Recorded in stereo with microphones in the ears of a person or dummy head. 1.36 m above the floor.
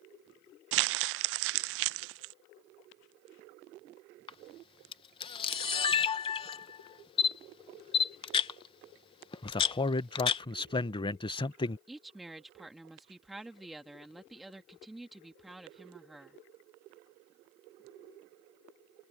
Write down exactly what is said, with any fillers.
With a horrid drop from splendor into something. Each marriage partner must be proud of the other and let the other continue to be proud of him or her.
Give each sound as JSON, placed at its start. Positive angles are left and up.
{"t": 0.7, "sound": "crumpling", "side_deg": -60}
{"t": 4.3, "sound": "a camera shutter", "side_deg": 25}
{"t": 9.4, "sound": "a man speaking", "side_deg": 25}
{"t": 11.9, "sound": "a woman speaking", "side_deg": 0}